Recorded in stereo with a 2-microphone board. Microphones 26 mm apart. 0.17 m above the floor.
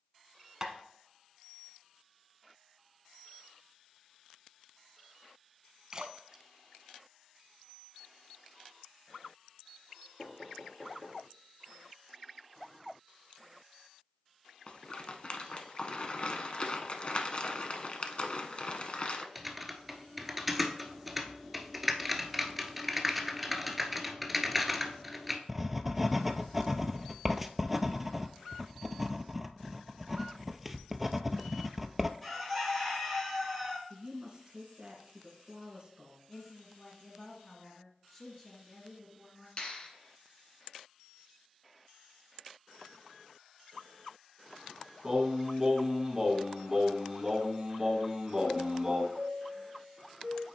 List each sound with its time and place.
0.6 s tapping: 15° right (ahead or behind), 1.1 m
5.9 s a splash: 30° right (ahead or behind), 0.7 m
10.2 s knocking: 45° left (ahead or behind), 2.5 m
14.7 s a rattle: 40° left (ahead or behind), 0.8 m
19.4 s typing on a keyboard: 5° right (ahead or behind), 0.8 m
25.5 s writing: 10° right (ahead or behind), 0.5 m
32.2 s a bird: 15° left (ahead or behind), 2 m
33.9 s a woman speaking: 25° right (ahead or behind), 2 m
36.3 s a woman speaking: 25° left (ahead or behind), 1.4 m
39.6 s a clap: 40° left (ahead or behind), 1.5 m
45.0 s singing: 20° right (ahead or behind), 1.4 m
49.1 s a chime: 45° right (ahead or behind), 2.0 m